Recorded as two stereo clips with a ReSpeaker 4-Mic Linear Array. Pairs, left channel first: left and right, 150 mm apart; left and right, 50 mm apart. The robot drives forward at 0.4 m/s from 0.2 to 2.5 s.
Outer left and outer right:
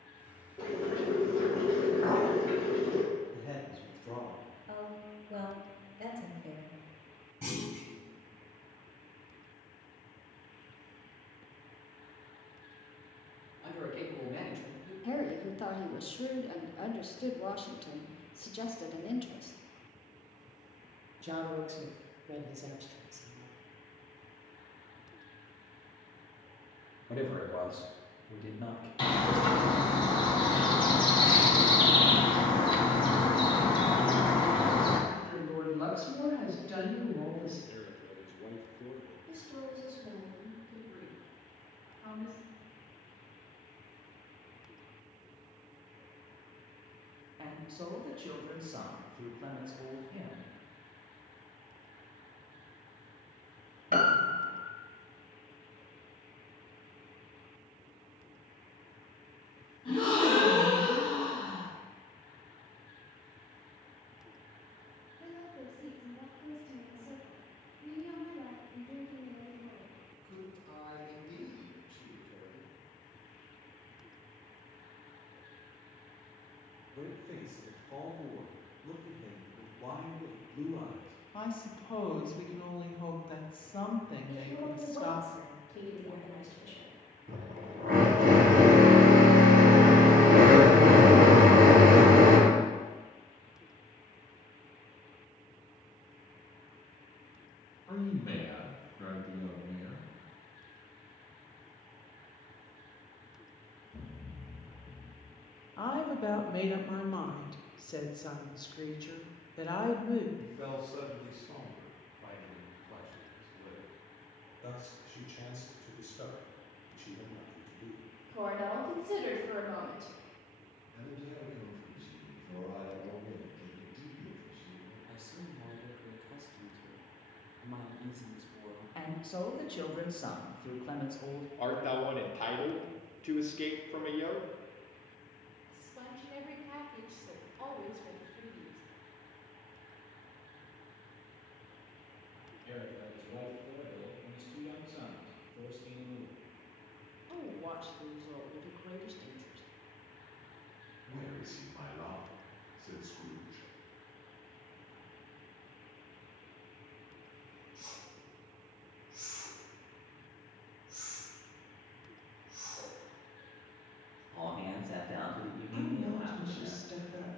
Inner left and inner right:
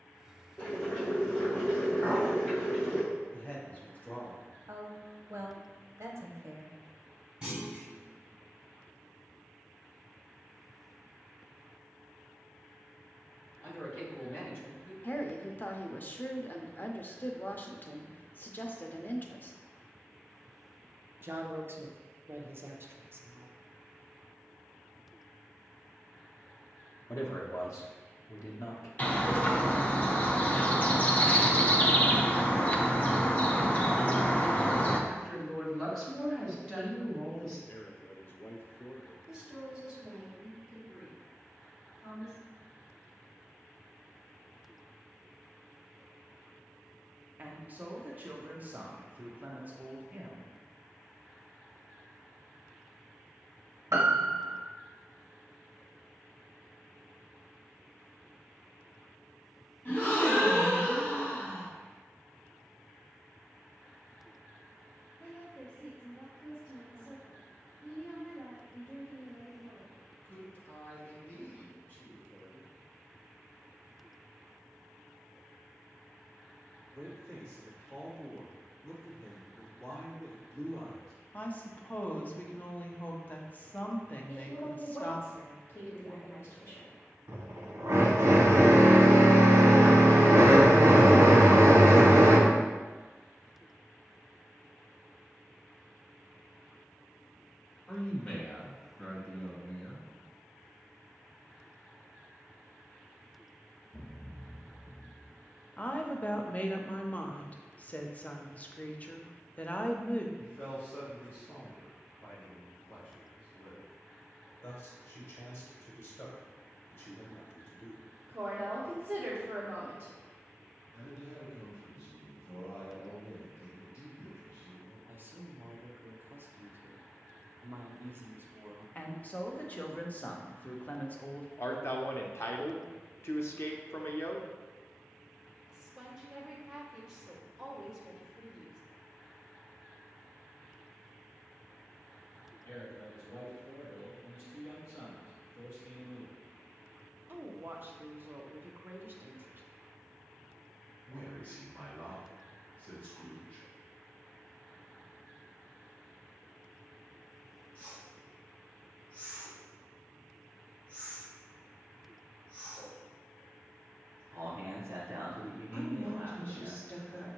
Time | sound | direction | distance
0.6 | boiling | 30° left (ahead or behind) | 2.0 m
2.0 | a clink | 30° left (ahead or behind) | 1.9 m
3.3 | a man speaking | 35° left (ahead or behind) | 1.1 m
4.7 | a woman speaking | 70° right (ahead or behind) | 0.9 m
7.4 | a clunk | 15° right (ahead or behind) | 1.9 m
13.6 | a man speaking | 45° left (ahead or behind) | 2 m
15.0 | a woman speaking | 40° left (ahead or behind) | 0.5 m
21.2 | a man speaking | 50° right (ahead or behind) | 0.6 m
27.1 | a man speaking | 80° left | 0.6 m
29.0 | a bird | 35° left (ahead or behind) | 0.6 m
35.1 | a woman speaking | 10° left (ahead or behind) | 2 m
37.7 | a man speaking | 45° left (ahead or behind) | 0.6 m
39.3 | a woman speaking | 10° right (ahead or behind) | 1.3 m
40.9 | a woman speaking | 10° right (ahead or behind) | 1.5 m
47.4 | a man speaking | 35° right (ahead or behind) | 0.7 m
53.9 | a piano | 65° right (ahead or behind) | 0.6 m
59.9 | a gasp | 35° left (ahead or behind) | 1.1 m
65.2 | a woman speaking | 15° left (ahead or behind) | 0.7 m
70.2 | a man speaking | 35° left (ahead or behind) | 1.4 m
76.9 | a man speaking | 15° left (ahead or behind) | 1.9 m
81.3 | a woman speaking | 35° left (ahead or behind) | 0.6 m
84.3 | a woman speaking | 50° left (ahead or behind) | 1.8 m
87.3 | a drill | 80° right | 1.0 m
97.9 | a man speaking | 20° left (ahead or behind) | 1.6 m
103.9 | a thud | 25° left (ahead or behind) | 0.8 m
105.8 | a woman speaking | 30° left (ahead or behind) | 0.5 m
110.4 | a man speaking | 50° left (ahead or behind) | 2.0 m
114.6 | a man speaking | 50° left (ahead or behind) | 0.9 m
118.3 | a woman speaking | 30° right (ahead or behind) | 1.1 m
120.9 | a man speaking | 60° left (ahead or behind) | 1.7 m
125.1 | a man speaking | 40° right (ahead or behind) | 0.7 m
128.9 | a man speaking | 35° left (ahead or behind) | 0.6 m
131.6 | a man speaking | 55° left (ahead or behind) | 0.6 m
135.7 | a woman speaking | 10° right (ahead or behind) | 1.2 m
142.7 | a man speaking | 65° left (ahead or behind) | 1.5 m
147.3 | a woman speaking | 40° right (ahead or behind) | 0.6 m
151.1 | a man speaking | 30° left (ahead or behind) | 1.6 m
157.8 | a whoosh | 30° left (ahead or behind) | 1.5 m
164.3 | a man speaking | 65° right (ahead or behind) | 1.1 m
165.7 | a woman speaking | 40° left (ahead or behind) | 1.6 m